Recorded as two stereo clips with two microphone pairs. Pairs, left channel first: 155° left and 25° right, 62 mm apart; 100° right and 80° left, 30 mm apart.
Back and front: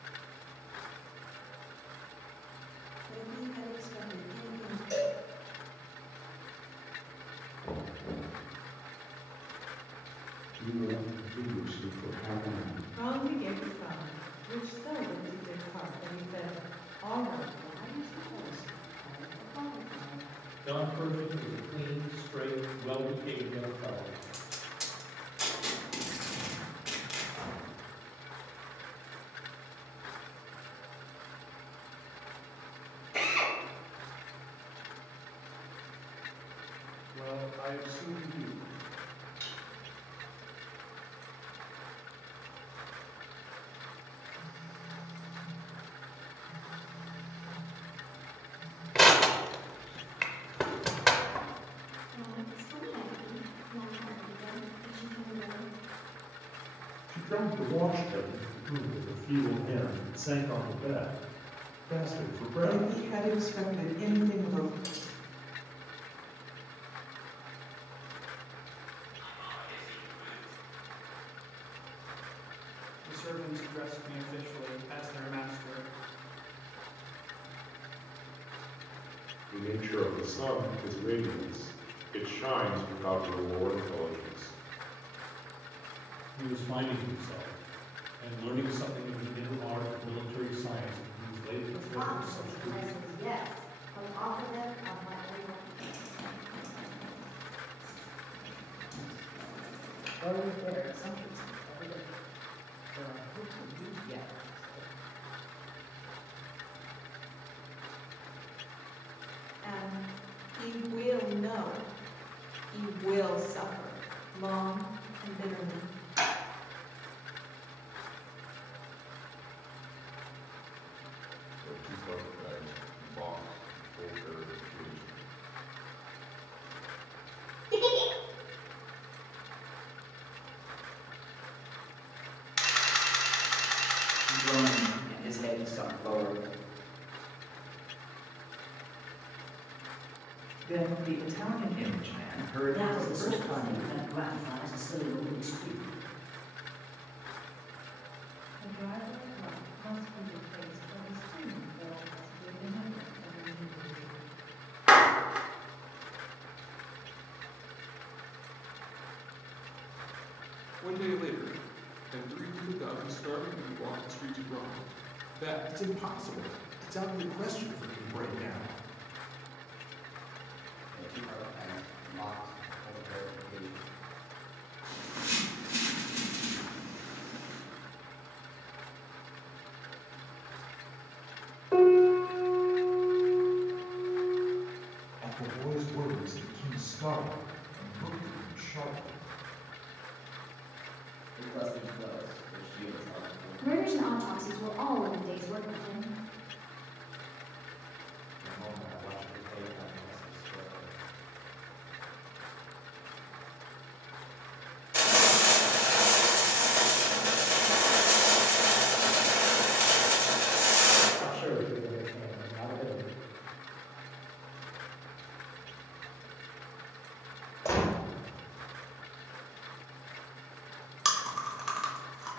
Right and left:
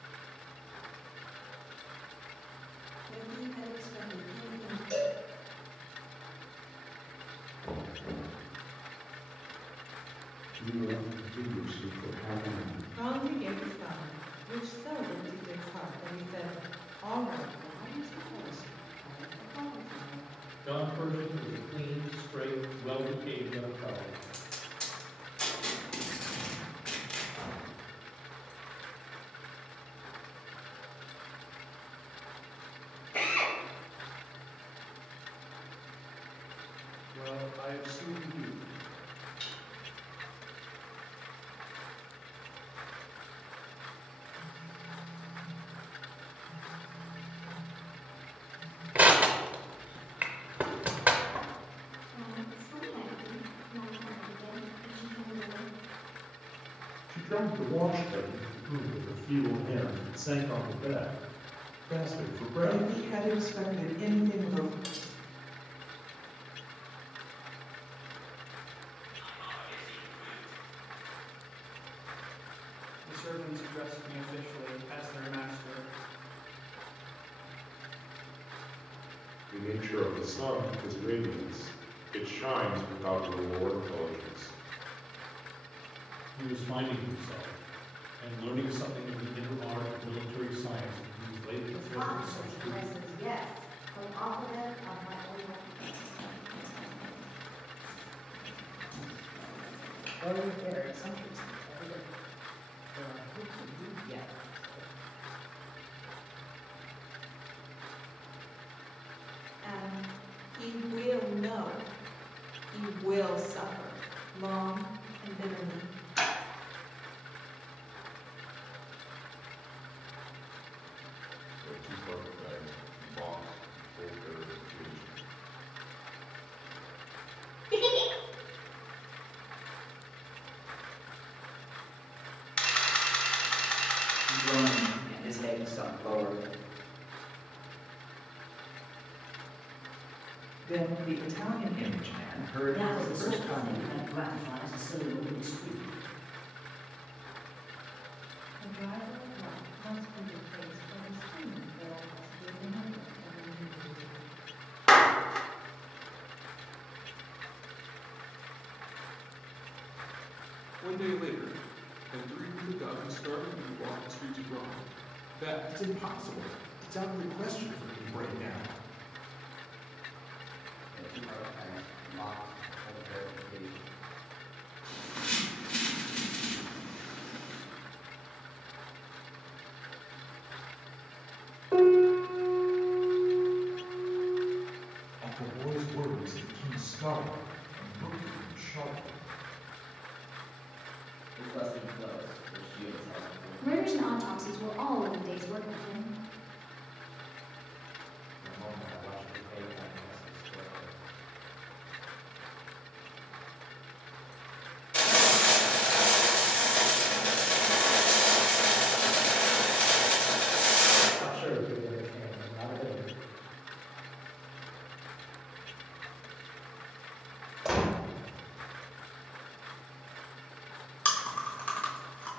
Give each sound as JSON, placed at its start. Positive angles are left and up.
{"t": 3.1, "sound": "a woman speaking", "azimuth_deg": -130, "distance_m": 0.8}
{"t": 4.9, "sound": "a cowbell", "azimuth_deg": -30, "distance_m": 1.8}
{"t": 7.6, "sound": "knocking", "azimuth_deg": -170, "distance_m": 0.6}
{"t": 10.6, "sound": "a man speaking", "azimuth_deg": 35, "distance_m": 1.4}
{"t": 13.0, "sound": "a woman speaking", "azimuth_deg": 165, "distance_m": 1.0}
{"t": 17.6, "sound": "a woman speaking", "azimuth_deg": -30, "distance_m": 0.9}
{"t": 20.6, "sound": "a man speaking", "azimuth_deg": -50, "distance_m": 1.8}
{"t": 24.2, "sound": "tape being pulled", "azimuth_deg": -105, "distance_m": 0.9}
{"t": 27.3, "sound": "a gunshot", "azimuth_deg": -65, "distance_m": 1.2}
{"t": 33.1, "sound": "a drill", "azimuth_deg": -110, "distance_m": 1.2}
{"t": 37.1, "sound": "a man speaking", "azimuth_deg": -40, "distance_m": 0.7}
{"t": 39.4, "sound": "dishes clattering", "azimuth_deg": -160, "distance_m": 1.1}
{"t": 44.4, "sound": "a phone buzzing", "azimuth_deg": -115, "distance_m": 1.3}
{"t": 49.0, "sound": "crushing", "azimuth_deg": 65, "distance_m": 0.5}
{"t": 52.1, "sound": "a woman speaking", "azimuth_deg": -105, "distance_m": 1.8}
{"t": 57.1, "sound": "a man speaking", "azimuth_deg": 5, "distance_m": 1.6}
{"t": 62.6, "sound": "a woman speaking", "azimuth_deg": 45, "distance_m": 1.3}
{"t": 64.8, "sound": "cutlery clinking", "azimuth_deg": 175, "distance_m": 0.8}
{"t": 69.2, "sound": "whispering", "azimuth_deg": -45, "distance_m": 1.8}
{"t": 73.0, "sound": "a man speaking", "azimuth_deg": 40, "distance_m": 1.1}
{"t": 79.5, "sound": "a man speaking", "azimuth_deg": -170, "distance_m": 0.8}
{"t": 86.4, "sound": "a man speaking", "azimuth_deg": 20, "distance_m": 1.4}
{"t": 91.7, "sound": "a woman speaking", "azimuth_deg": -80, "distance_m": 1.3}
{"t": 95.6, "sound": "writing", "azimuth_deg": -110, "distance_m": 1.8}
{"t": 100.2, "sound": "a man speaking", "azimuth_deg": -160, "distance_m": 1.2}
{"t": 103.0, "sound": "a man speaking", "azimuth_deg": 50, "distance_m": 0.8}
{"t": 109.6, "sound": "a woman speaking", "azimuth_deg": 115, "distance_m": 0.9}
{"t": 116.2, "sound": "breaking glass", "azimuth_deg": -20, "distance_m": 1.3}
{"t": 121.6, "sound": "a man speaking", "azimuth_deg": 15, "distance_m": 0.9}
{"t": 127.7, "sound": "a giggle", "azimuth_deg": -50, "distance_m": 1.2}
{"t": 132.6, "sound": "a camera shutter", "azimuth_deg": -130, "distance_m": 0.7}
{"t": 134.3, "sound": "a man speaking", "azimuth_deg": 90, "distance_m": 0.9}
{"t": 140.7, "sound": "a man speaking", "azimuth_deg": -80, "distance_m": 1.0}
{"t": 142.7, "sound": "a man speaking", "azimuth_deg": -135, "distance_m": 1.7}
{"t": 148.6, "sound": "a woman speaking", "azimuth_deg": -35, "distance_m": 1.9}
{"t": 154.9, "sound": "a clap", "azimuth_deg": -65, "distance_m": 0.5}
{"t": 160.8, "sound": "a man speaking", "azimuth_deg": 55, "distance_m": 0.7}
{"t": 165.7, "sound": "a man speaking", "azimuth_deg": -120, "distance_m": 0.8}
{"t": 170.9, "sound": "a man speaking", "azimuth_deg": -100, "distance_m": 1.9}
{"t": 174.8, "sound": "a bird", "azimuth_deg": -50, "distance_m": 1.0}
{"t": 181.7, "sound": "a piano", "azimuth_deg": 55, "distance_m": 0.6}
{"t": 185.2, "sound": "a man speaking", "azimuth_deg": 35, "distance_m": 1.2}
{"t": 191.4, "sound": "a man speaking", "azimuth_deg": -35, "distance_m": 2.0}
{"t": 193.6, "sound": "a woman speaking", "azimuth_deg": 5, "distance_m": 1.0}
{"t": 198.4, "sound": "a man speaking", "azimuth_deg": -105, "distance_m": 1.2}
{"t": 204.9, "sound": "frying", "azimuth_deg": -70, "distance_m": 1.9}
{"t": 211.2, "sound": "a man speaking", "azimuth_deg": -125, "distance_m": 1.8}
{"t": 217.7, "sound": "a gunshot", "azimuth_deg": 150, "distance_m": 0.8}
{"t": 221.1, "sound": "chewing", "azimuth_deg": -110, "distance_m": 1.0}